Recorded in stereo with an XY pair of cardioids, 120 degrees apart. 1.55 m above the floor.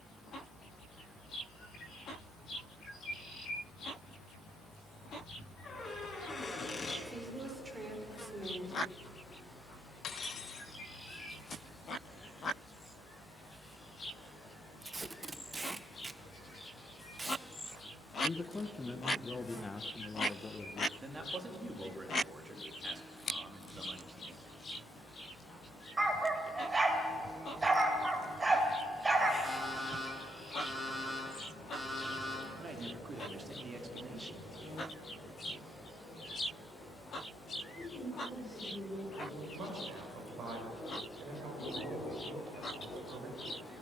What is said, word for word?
And the question that might well be asked in a lot of what was written. Then that wasn't you over at the orchard, asked Tom, the monkey. I never could understand the explanation.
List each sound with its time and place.
5.6 s a squeak: 20° left, 8 m
7.0 s a woman speaking: 25° right, 5.5 m
10.0 s cutlery clinking: 45° left, 4.5 m
14.8 s tape being pulled: 20° right, 1.3 m
18.2 s a man speaking: 15° left, 1.6 m
21.0 s a man speaking: 25° right, 4 m
26.0 s a dog barking: 20° right, 3 m
29.4 s an alarm clock: 35° right, 9 m
32.6 s a man speaking: 35° right, 3.5 m
37.8 s a woman speaking: 20° right, 7.5 m
39.2 s a man speaking: 65° right, 7.5 m